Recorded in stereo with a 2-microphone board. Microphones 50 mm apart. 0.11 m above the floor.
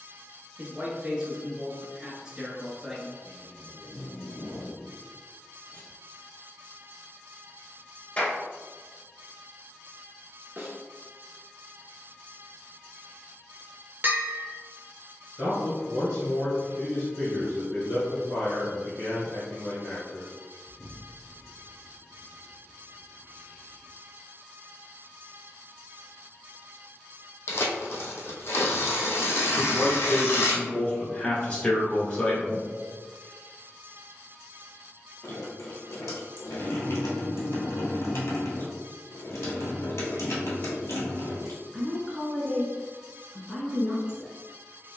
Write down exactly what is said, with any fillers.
His white face was convulsed with half-hysterical excitement. Dot looked once more at the hideous figures as they left the fire and began acting like actors. His white face was convulsed with half-hysterical excitement. I might call it a bioluminescence.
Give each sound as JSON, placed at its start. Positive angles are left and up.
{"t": 0.6, "sound": "a man speaking", "side_deg": -15, "distance_m": 1.2}
{"t": 3.2, "sound": "tape being pulled", "side_deg": 30, "distance_m": 1.1}
{"t": 8.2, "sound": "a clap", "side_deg": 30, "distance_m": 0.9}
{"t": 10.6, "sound": "a snare drum", "side_deg": -45, "distance_m": 0.8}
{"t": 14.0, "sound": "a bell", "side_deg": -45, "distance_m": 0.6}
{"t": 15.4, "sound": "a man speaking", "side_deg": 25, "distance_m": 1.5}
{"t": 20.7, "sound": "an explosion", "side_deg": 25, "distance_m": 0.5}
{"t": 27.5, "sound": "tearing paper", "side_deg": 55, "distance_m": 0.8}
{"t": 29.6, "sound": "a man speaking", "side_deg": 25, "distance_m": 1.3}
{"t": 35.2, "sound": "dripping", "side_deg": 65, "distance_m": 1.3}
{"t": 41.7, "sound": "a woman speaking", "side_deg": -20, "distance_m": 1.6}